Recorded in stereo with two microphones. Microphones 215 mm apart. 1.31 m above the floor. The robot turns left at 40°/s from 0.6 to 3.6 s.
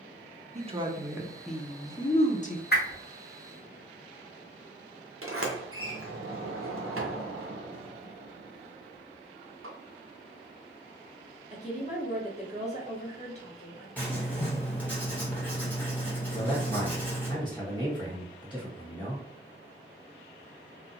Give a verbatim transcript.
itwalire iluthi I give you my word that the girls I overheard talking like this. Well, that's mine. I must have a name for him. A different one, you know?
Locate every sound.
0.6 s a woman speaking: 145° right, 0.5 m; by 2.6 s 135° left, 0.5 m
2.7 s a whoosh: 50° left (ahead or behind), 0.7 m; by 3.0 s 45° left (ahead or behind), 0.7 m
5.2 s a sliding door: 85° right, 0.6 m
11.5 s a woman speaking: 30° left (ahead or behind), 1.2 m
14.0 s writing: 10° left (ahead or behind), 1.2 m
16.3 s a man speaking: 20° left (ahead or behind), 1.6 m